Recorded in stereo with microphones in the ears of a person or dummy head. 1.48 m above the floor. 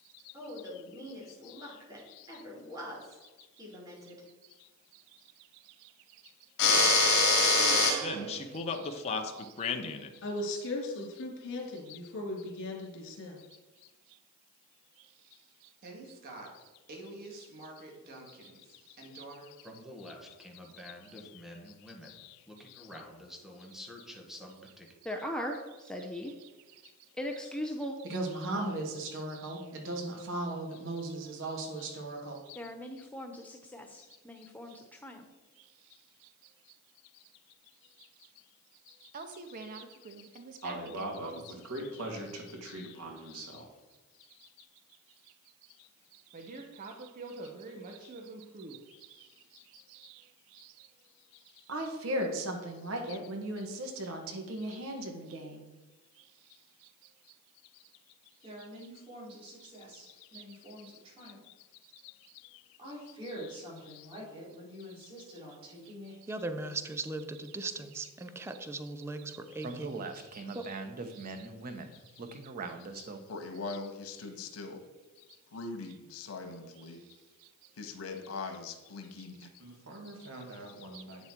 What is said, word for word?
Oh, the meanest luck that ever was, he lamented. Then she pulled out the flask with brandy in it. I was scarcely through panting before we began to descend. Henny Scott, alias Margaret Duncans, and daughter. From the left came a band of men and women, looking around as though in search of some particular... There are, said he, inexcusable... Because Muhammad is historical, it does not follow that Moses is also historical. There are many forms of success, many forms of triumph. Elsie ran out of the room and was back again. Ali Baba, with great pleasure, took the treat upon himself. My dear Copperfield, how very much you have improved. I feared something like it when you insisted on taking a hand in the game. There are many forms of success, many forms of triumph. I feared something like it when you insisted on taking it. The other masters lived at a distance, and Ketch's old legs were aching. From the left came a band of men and women, looking around as though... For a while he stood still, brooding silently, his red eyes blinking. And the farmer found out one night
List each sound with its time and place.
0.3 s a woman speaking: 15° right (ahead or behind), 5 m
6.6 s a drill: 70° left (ahead or behind), 2.0 m
8.0 s a man speaking: 40° left (ahead or behind), 0.9 m
10.2 s a woman speaking: 70° left (ahead or behind), 3 m
15.8 s a woman speaking: 50° right (ahead or behind), 3 m
19.6 s a man speaking: centre (ahead or behind), 1.8 m
25.1 s a woman speaking: 5° left (ahead or behind), 0.7 m
28.0 s a woman speaking: 65° right (ahead or behind), 2.5 m
32.5 s a woman speaking: 5° left (ahead or behind), 0.9 m
39.1 s a woman speaking: 50° right (ahead or behind), 1.2 m
40.6 s a man speaking: 85° right, 2 m
46.3 s a woman speaking: 40° right (ahead or behind), 1.0 m
51.7 s a woman speaking: 75° right (ahead or behind), 1.8 m
58.4 s a woman speaking: 30° right (ahead or behind), 4 m
62.8 s a woman speaking: 30° right (ahead or behind), 4 m
66.3 s a woman speaking: 10° right (ahead or behind), 0.7 m
69.6 s a man speaking: 50° right (ahead or behind), 0.9 m
73.3 s a man speaking: 80° left, 1.5 m
79.6 s a man speaking: 75° right (ahead or behind), 2 m